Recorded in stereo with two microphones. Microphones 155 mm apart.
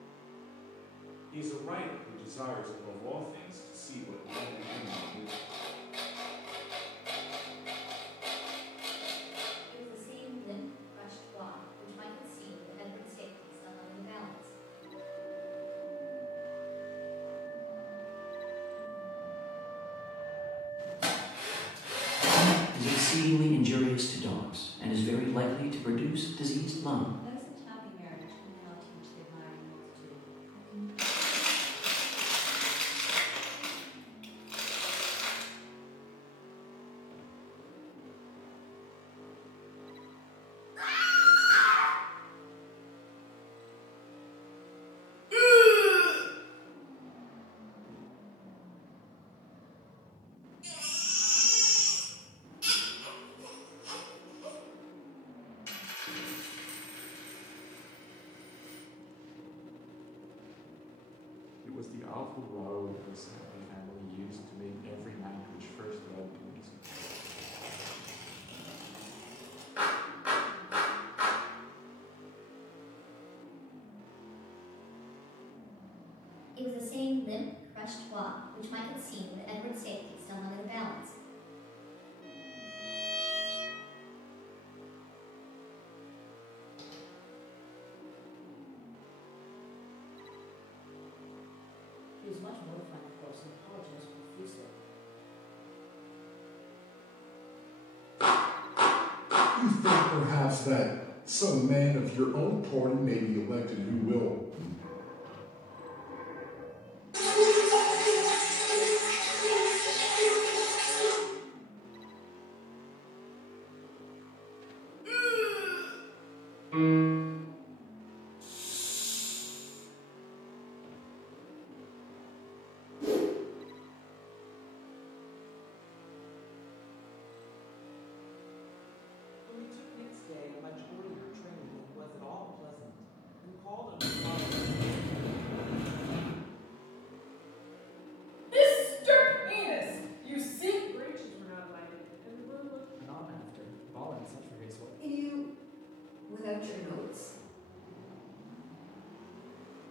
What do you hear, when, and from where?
1.3 s a man speaking: 15° left (ahead or behind), 1.2 m; by 5.3 s 40° right (ahead or behind), 2 m
4.3 s an alarm clock: 5° left (ahead or behind), 1.0 m
9.7 s a woman speaking: 15° left (ahead or behind), 2.0 m
14.9 s a flute: 50° right (ahead or behind), 2 m
21.0 s a drill: 45° right (ahead or behind), 2 m
22.3 s a man speaking: 5° left (ahead or behind), 1.2 m
27.2 s a woman speaking: centre (ahead or behind), 2 m
31.0 s chewing: 5° left (ahead or behind), 0.7 m
40.8 s a scream: 20° right (ahead or behind), 1.5 m
45.3 s a scream: 35° right (ahead or behind), 1.7 m
50.6 s a baby crying: 10° right (ahead or behind), 2.5 m
55.7 s a dropped coin: 15° left (ahead or behind), 1.2 m
61.6 s a man speaking: 5° left (ahead or behind), 0.8 m
66.8 s tearing paper: 20° right (ahead or behind), 0.6 m
69.8 s a clap: 10° right (ahead or behind), 1.1 m
76.6 s a woman speaking: 55° right (ahead or behind), 1.6 m
82.2 s a violin: 5° left (ahead or behind), 2.0 m
86.8 s tapping: 40° left (ahead or behind), 1.4 m
92.2 s a woman speaking: 10° left (ahead or behind), 2.5 m
98.2 s a clap: 30° left (ahead or behind), 0.7 m
99.5 s a man speaking: 15° right (ahead or behind), 1.2 m
104.8 s a dropped coin: 55° right (ahead or behind), 1.2 m
107.1 s dripping: 30° right (ahead or behind), 1.8 m
115.0 s a scream: 5° right (ahead or behind), 1.5 m
116.7 s a piano: 40° right (ahead or behind), 1.8 m
118.4 s a hiss: 35° left (ahead or behind), 0.7 m
123.0 s a whoosh: 20° left (ahead or behind), 1.6 m
129.5 s a woman speaking: 25° left (ahead or behind), 0.8 m
134.0 s a bell: 35° left (ahead or behind), 0.9 m
138.5 s a shout: 50° left (ahead or behind), 2 m
140.8 s a woman speaking: 20° right (ahead or behind), 2 m
143.0 s a man speaking: centre (ahead or behind), 0.9 m
145.0 s a woman speaking: 15° left (ahead or behind), 1.5 m